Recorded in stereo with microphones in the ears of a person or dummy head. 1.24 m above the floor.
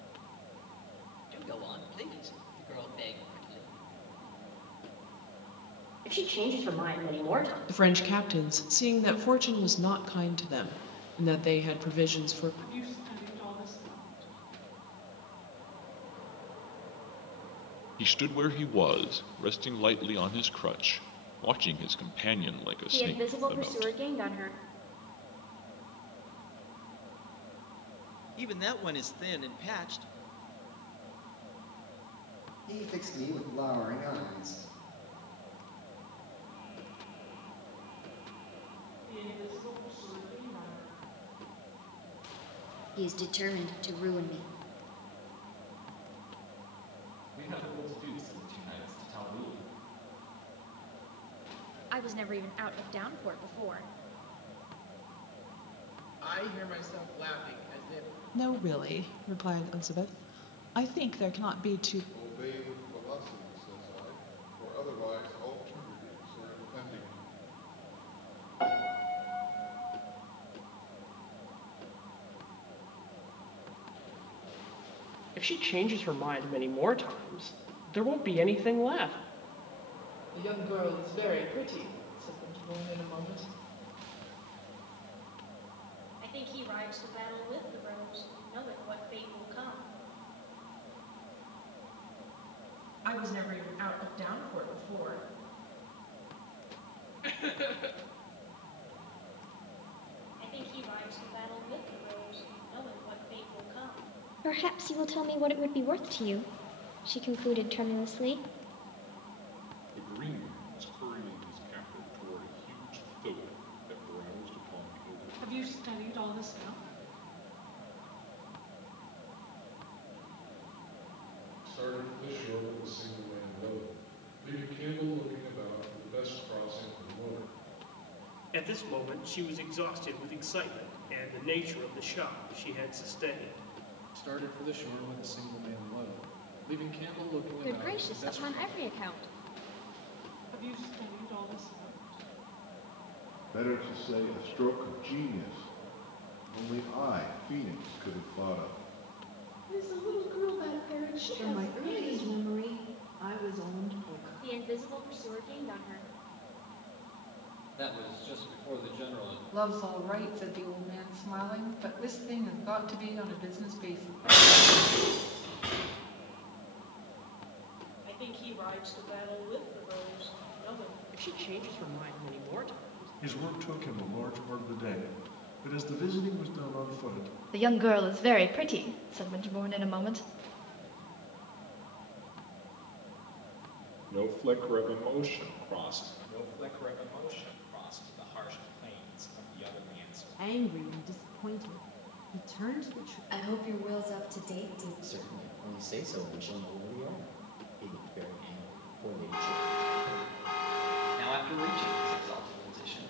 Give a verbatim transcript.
Do go on, please, the girl begged prettily. If she changes her mind many more times... The French captains, seeing that fortune was not kind to them, and that they had provisions for... You studied all this out. He stood where he was, resting lightly on his crutch, watching his companion like a snake. The invisible pursuer gained on her. Even that one is thin and patched. He fixed me with lowering eyes. He is determined to ruin me. We have little to do, said the two knights to tell Lulu. I was never even out of Downport before. I hear myself laughing as if... No, really, replied Elizabeth. I think there cannot be two... Obey with velocity, says I, or otherwise alternatives are impending. If she changes her mind many more times, there won't be anything left. The young girl is very pretty, said Winterbourne in a moment. I think he rides to battle with the rose, knowing what fate will come. I was never even out of Downport before. I think he rides to battle with the rose, knowing what fate will come. Perhaps you will tell me what it would be worth to you, she concluded tremulously. The green was hurrying his captive toward a huge toad that browsed upon the overlook. Have you studied all this out? Started from the shore with a single-man boat, leaving Campbell looking about for the best crossing for the motor. At this moment, she was exhausted with excitement and the nature of the shock she had sustained. Started for the shore with a single-man boat, leaving Campbell looking about. They're gracious upon every account. Have you studied all this out? Better to say a stroke of genius. Only I, Phoenix, could have thought of. There's a little girl back there, and she From my earliest memory, I was owned poker. The invisible pursuer gained on her. That was just before the general... Love's all right, said the old man, smiling, but this thing has got to be on a business basis. I think he rides to battle with the rose, knowing... If she changes her mind many more times... His work took him a large part of the day, but as the visiting was done on foot... The young girl is very pretty, said Winterbourne in a moment. No flicker of emotion crossed. No flicker of emotion crossed the harsh plains of the other man's. Angry and disappointed, he turned to the tree. I hope your will's up to date, Duke. Certainly. Only say so and we shall know where we are. He looked very angry. Poor Lady Chiltern. Now, after reaching this exalted position,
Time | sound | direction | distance
1.3 | a man speaking | 55° left (ahead or behind) | 3 m
6.0 | a woman speaking | 15° right (ahead or behind) | 3 m
7.7 | a woman speaking | 75° left (ahead or behind) | 1.0 m
12.6 | a woman speaking | 75° left (ahead or behind) | 9 m
18.0 | a man speaking | 55° left (ahead or behind) | 0.5 m
22.9 | a woman speaking | 5° right (ahead or behind) | 1.7 m
28.4 | a man speaking | 60° left (ahead or behind) | 0.7 m
32.7 | a man speaking | 65° left (ahead or behind) | 2 m
39.1 | a woman speaking | 5° right (ahead or behind) | 5 m
43.0 | a woman speaking | 60° left (ahead or behind) | 1.2 m
47.4 | a man speaking | 15° right (ahead or behind) | 5 m
51.9 | a woman speaking | 70° right (ahead or behind) | 0.7 m
56.2 | a woman speaking | 65° left (ahead or behind) | 4 m
58.3 | a woman speaking | 80° left | 0.8 m
62.1 | a man speaking | 55° left (ahead or behind) | 4 m
68.6 | a piano | 20° left (ahead or behind) | 3 m
75.4 | a woman speaking | 5° left (ahead or behind) | 1.1 m
80.3 | a woman speaking | 30° left (ahead or behind) | 2.5 m
86.2 | a woman speaking | 30° right (ahead or behind) | 4.5 m
93.0 | a woman speaking | 45° right (ahead or behind) | 5 m
97.2 | laughter | 50° left (ahead or behind) | 1.5 m
100.4 | a woman speaking | 30° left (ahead or behind) | 3 m
104.4 | a woman speaking | 30° left (ahead or behind) | 0.7 m
110.0 | a man speaking | 55° right (ahead or behind) | 3.5 m
115.4 | a woman speaking | 50° right (ahead or behind) | 3 m
121.7 | a man speaking | 70° right (ahead or behind) | 4.5 m
128.5 | a man speaking | 70° left (ahead or behind) | 1.8 m
134.2 | a man speaking | 75° right (ahead or behind) | 1.5 m
137.6 | a woman speaking | 15° left (ahead or behind) | 1.0 m
140.5 | a woman speaking | 45° right (ahead or behind) | 2 m
143.5 | a man speaking | 65° left (ahead or behind) | 1.3 m
149.7 | a woman speaking | 45° left (ahead or behind) | 3.5 m
151.4 | a woman speaking | 25° right (ahead or behind) | 1.9 m
154.4 | a woman speaking | 25° left (ahead or behind) | 1.7 m
157.8 | a man speaking | 15° left (ahead or behind) | 3 m
159.5 | a woman speaking | centre (ahead or behind) | 3.5 m
164.2 | breaking glass | 10° left (ahead or behind) | 7.5 m
168.1 | a woman speaking | 30° left (ahead or behind) | 2.5 m
171.1 | a woman speaking | 50° right (ahead or behind) | 1.6 m
173.2 | a man speaking | 65° left (ahead or behind) | 3.5 m
177.5 | a woman speaking | centre (ahead or behind) | 1.1 m
184.1 | a man speaking | 55° right (ahead or behind) | 1.4 m
186.3 | a man speaking | 75° left (ahead or behind) | 4 m
190.4 | a woman speaking | 65° left (ahead or behind) | 0.7 m
193.3 | a woman speaking | 45° left (ahead or behind) | 4 m
195.0 | a man speaking | 40° right (ahead or behind) | 3 m
199.3 | a buzzer | 55° left (ahead or behind) | 4 m
201.2 | a man speaking | 5° right (ahead or behind) | 7 m